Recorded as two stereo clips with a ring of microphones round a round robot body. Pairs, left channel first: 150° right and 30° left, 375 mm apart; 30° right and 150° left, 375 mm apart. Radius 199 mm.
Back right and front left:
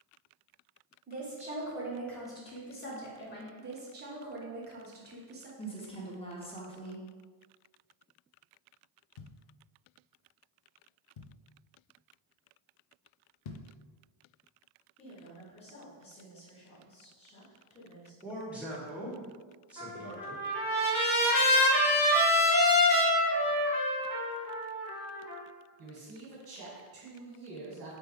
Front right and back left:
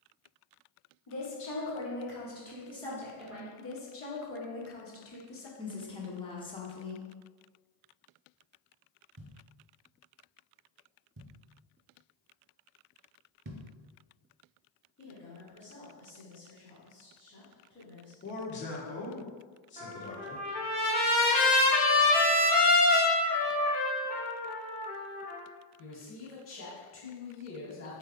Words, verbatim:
This shall accordingly constitute the subject of my... This shall accordingly constitute the subject... Missus Kendall laughed softly. For example, said the doctor. You receive a check two years after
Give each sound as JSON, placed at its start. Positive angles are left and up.
{"t": 1.1, "sound": "a woman speaking", "azimuth_deg": -30, "distance_m": 1.7}
{"t": 3.6, "sound": "a woman speaking", "azimuth_deg": -15, "distance_m": 1.0}
{"t": 5.6, "sound": "a woman speaking", "azimuth_deg": -90, "distance_m": 0.9}
{"t": 9.2, "sound": "a thud", "azimuth_deg": -150, "distance_m": 0.5}
{"t": 15.0, "sound": "a woman speaking", "azimuth_deg": -80, "distance_m": 1.6}
{"t": 18.2, "sound": "a man speaking", "azimuth_deg": -55, "distance_m": 1.2}
{"t": 19.8, "sound": "a trumpet", "azimuth_deg": -140, "distance_m": 1.5}
{"t": 25.8, "sound": "a man speaking", "azimuth_deg": 10, "distance_m": 1.9}